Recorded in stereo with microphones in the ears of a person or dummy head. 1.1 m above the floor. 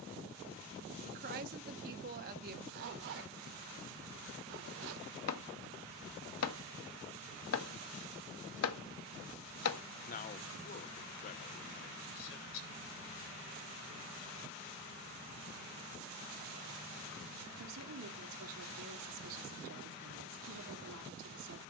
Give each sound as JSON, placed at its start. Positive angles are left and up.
{"t": 1.1, "sound": "a woman speaking", "side_deg": -50, "distance_m": 1.0}
{"t": 2.7, "sound": "a zipper", "side_deg": -60, "distance_m": 1.1}
{"t": 5.3, "sound": "chopping", "side_deg": 75, "distance_m": 1.1}
{"t": 10.1, "sound": "a man speaking", "side_deg": 35, "distance_m": 0.5}
{"t": 12.2, "sound": "a man speaking", "side_deg": 80, "distance_m": 5.5}
{"t": 17.6, "sound": "a woman speaking", "side_deg": -75, "distance_m": 2.5}